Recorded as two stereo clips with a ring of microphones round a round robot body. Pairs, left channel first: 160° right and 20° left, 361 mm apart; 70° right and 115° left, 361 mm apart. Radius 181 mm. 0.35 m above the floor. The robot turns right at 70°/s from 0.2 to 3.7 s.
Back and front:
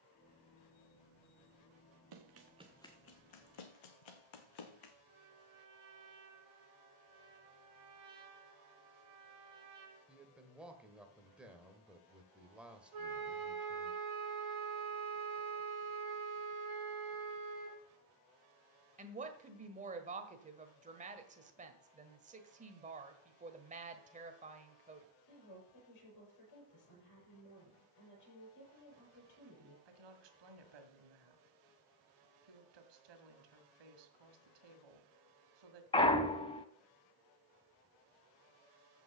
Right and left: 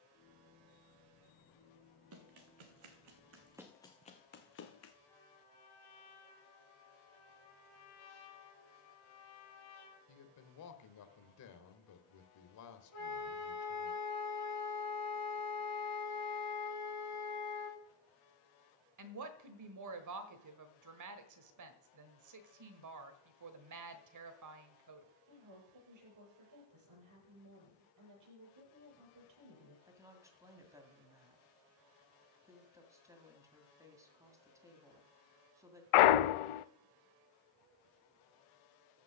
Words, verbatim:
He had been walking up and down, but with the last word he turned. And what could be more evocative of dramatic suspense than the sixteen bars before the mad, terrifying coda? We hope that you shall both forget this unhappy morning, and that you will give me an opportunity. I cannot explain it better than that. He looked up steadily into her face across the table, so that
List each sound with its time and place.
2.1 s running footsteps: 55° left, 1.7 m; by 4.9 s 120° right, 1.5 m
5.1 s a trumpet: 20° right, 5 m
10.1 s a man speaking: 65° right, 1.4 m
12.9 s a flute: 15° right, 4 m
19.0 s a woman speaking: 90° left, 1.4 m
25.3 s a woman speaking: 160° left, 7.5 m
29.9 s a woman speaking: 30° left, 2 m
35.9 s a clunk: 80° right, 0.6 m